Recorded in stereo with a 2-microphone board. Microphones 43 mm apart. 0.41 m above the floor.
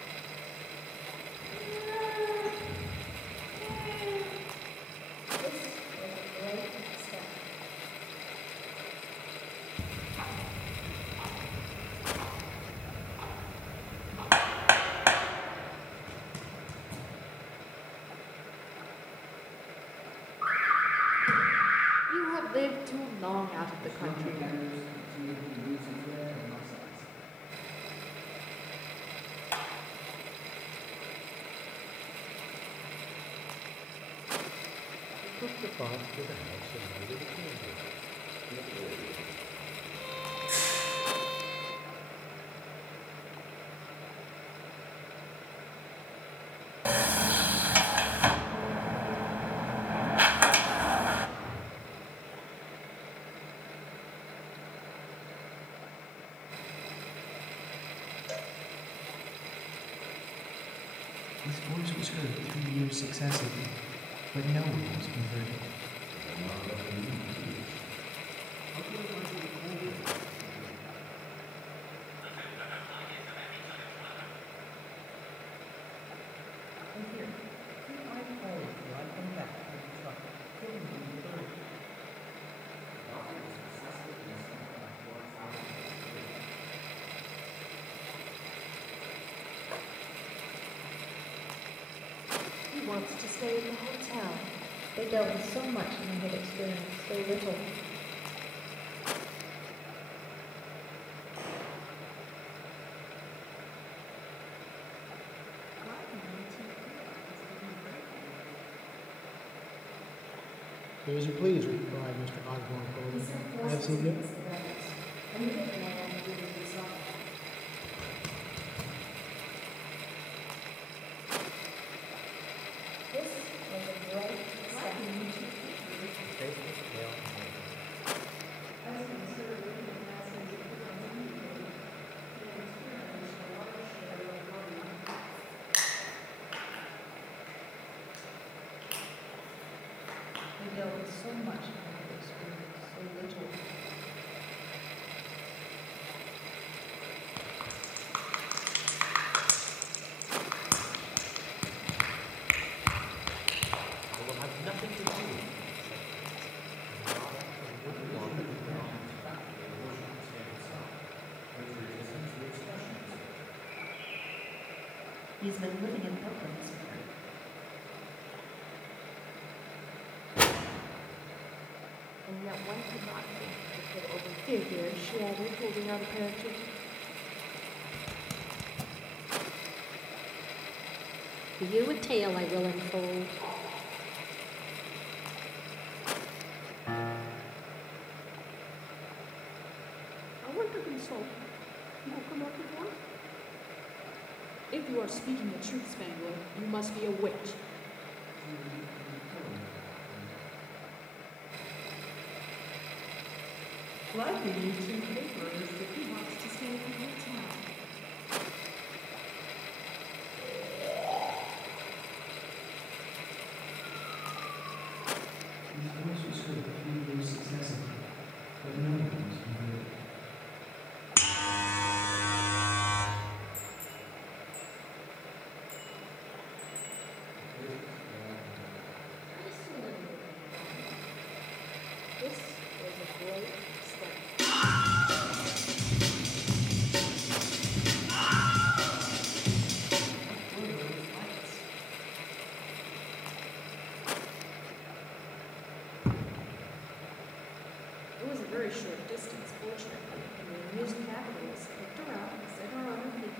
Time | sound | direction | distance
1.4 | a cat meowing | 70° right (ahead or behind) | 4 m
5.4 | a woman speaking | 55° left (ahead or behind) | 2 m
9.8 | ticking | 35° right (ahead or behind) | 2.5 m
14.3 | hammering | 70° right (ahead or behind) | 1.3 m
15.9 | a zipper | 50° right (ahead or behind) | 4 m
20.4 | an alarm | 35° right (ahead or behind) | 4 m
22.1 | a woman speaking | 10° right (ahead or behind) | 0.8 m
23.8 | a man speaking | 65° right (ahead or behind) | 3.5 m
29.5 | a clap | 60° left (ahead or behind) | 1.8 m
35.2 | a man speaking | 20° left (ahead or behind) | 1.1 m
38.5 | a rattle | 65° right (ahead or behind) | 5.5 m
40.0 | a violin | 10° right (ahead or behind) | 1.2 m
46.9 | a sliding door | 50° right (ahead or behind) | 0.6 m
51.4 | a whoosh | 40° right (ahead or behind) | 0.9 m
58.3 | a cowbell | 10° right (ahead or behind) | 1.0 m
61.4 | a man speaking | 15° right (ahead or behind) | 2.5 m
66.1 | a man speaking | 50° right (ahead or behind) | 8.5 m
68.7 | a man speaking | 65° left (ahead or behind) | 3.5 m
72.2 | whispering | 40° right (ahead or behind) | 3 m
76.9 | a woman speaking | 55° right (ahead or behind) | 2 m
83.0 | a man speaking | 75° right (ahead or behind) | 9.5 m
89.7 | a microwave | 50° right (ahead or behind) | 1.0 m
92.7 | a woman speaking | 30° right (ahead or behind) | 1.4 m
95.0 | a woman speaking | 5° right (ahead or behind) | 1.3 m
101.3 | a gunshot | 80° right | 3 m
105.8 | a woman speaking | 10° right (ahead or behind) | 3.5 m
111.1 | a man speaking | 25° left (ahead or behind) | 1.0 m
113.1 | a woman speaking | 70° right (ahead or behind) | 6 m
117.8 | a zipper | 25° right (ahead or behind) | 1.7 m
123.1 | a woman speaking | 40° right (ahead or behind) | 2.5 m
124.7 | a woman speaking | 40° right (ahead or behind) | 3.5 m
126.2 | a man speaking | 50° left (ahead or behind) | 1.4 m
128.8 | a woman speaking | 80° right | 9 m
135.1 | a crack | 30° right (ahead or behind) | 5 m
140.6 | a woman speaking | 15° left (ahead or behind) | 2.5 m
147.4 | a crack | 50° right (ahead or behind) | 1.7 m
154.1 | a man speaking | 15° right (ahead or behind) | 1.5 m
157.9 | a man speaking | 60° right (ahead or behind) | 9 m
163.6 | a bird | 35° right (ahead or behind) | 4.5 m
165.4 | a woman speaking | 40° right (ahead or behind) | 2.5 m
170.4 | a whoosh | 30° left (ahead or behind) | 0.8 m
172.3 | a woman speaking | 40° right (ahead or behind) | 0.9 m
174.5 | a woman speaking | 25° left (ahead or behind) | 1.2 m
177.9 | a zipper | 5° left (ahead or behind) | 1.1 m
181.6 | a woman speaking | 10° left (ahead or behind) | 0.8 m
183.4 | tapping | 80° right | 4.5 m
186.9 | a piano | 85° left | 0.7 m
190.4 | a man speaking | 25° left (ahead or behind) | 1.2 m
194.7 | a woman speaking | 25° left (ahead or behind) | 1.1 m
198.4 | a man speaking | 15° right (ahead or behind) | 9 m
204.1 | a woman speaking | 10° left (ahead or behind) | 1.6 m
205.9 | a woman speaking | 15° right (ahead or behind) | 3.5 m
210.3 | snoring | 30° right (ahead or behind) | 3 m
215.7 | a man speaking | 25° right (ahead or behind) | 5 m
221.2 | a buzzer | 75° left (ahead or behind) | 2.5 m
223.5 | a bell | 40° right (ahead or behind) | 7.5 m
227.4 | a man speaking | 45° right (ahead or behind) | 9.5 m
229.3 | a woman speaking | 15° right (ahead or behind) | 6.5 m
232.2 | a woman speaking | 10° right (ahead or behind) | 1.0 m
234.4 | a scream | 5° right (ahead or behind) | 1.7 m
240.2 | a man speaking | 5° left (ahead or behind) | 3.5 m
246.0 | a thud | 75° right (ahead or behind) | 1.2 m
248.2 | a woman speaking | 15° left (ahead or behind) | 1.5 m